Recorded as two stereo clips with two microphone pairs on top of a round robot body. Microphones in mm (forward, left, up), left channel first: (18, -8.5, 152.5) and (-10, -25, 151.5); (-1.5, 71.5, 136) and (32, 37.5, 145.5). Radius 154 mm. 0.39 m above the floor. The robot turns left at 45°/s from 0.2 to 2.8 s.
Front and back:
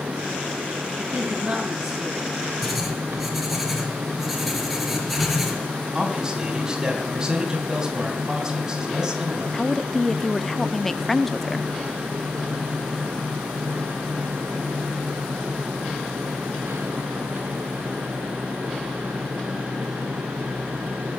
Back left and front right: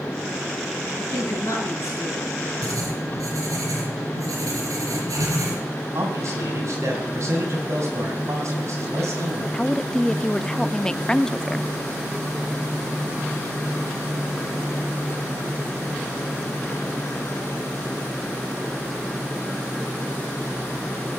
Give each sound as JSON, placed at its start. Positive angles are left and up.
{"t": 1.0, "sound": "a woman speaking", "azimuth_deg": 180, "distance_m": 5.0}
{"t": 2.6, "sound": "writing", "azimuth_deg": -55, "distance_m": 4.0}
{"t": 6.0, "sound": "a man speaking", "azimuth_deg": -75, "distance_m": 4.0}
{"t": 9.5, "sound": "a woman speaking", "azimuth_deg": 110, "distance_m": 0.8}